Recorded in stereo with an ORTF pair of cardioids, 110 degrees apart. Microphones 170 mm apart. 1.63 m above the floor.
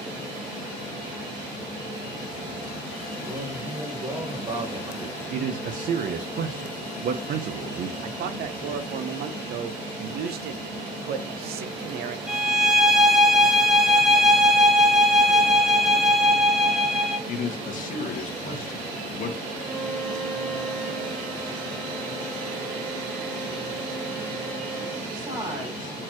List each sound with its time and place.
3.2 s a man speaking: 20° right, 1.5 m
5.3 s a man speaking: 55° right, 0.6 m
8.0 s a man speaking: 70° right, 0.8 m
12.3 s a violin: straight ahead, 0.9 m
17.3 s a man speaking: 55° left, 1.3 m
19.6 s a violin: straight ahead, 1.8 m
25.1 s a woman speaking: 15° right, 2.5 m